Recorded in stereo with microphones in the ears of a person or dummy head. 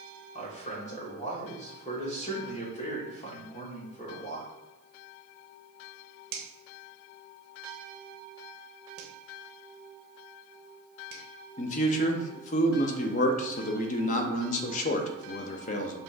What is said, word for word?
Our friends are wise, for it is certainly a very fine morning for a walk. In future, food must be worked so that we do not run so short if the weather fails us.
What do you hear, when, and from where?
0.3 s a man speaking: 40° left (ahead or behind), 1.1 m
6.3 s a finger snap: 55° right (ahead or behind), 0.8 m
11.6 s a man speaking: 40° left (ahead or behind), 0.6 m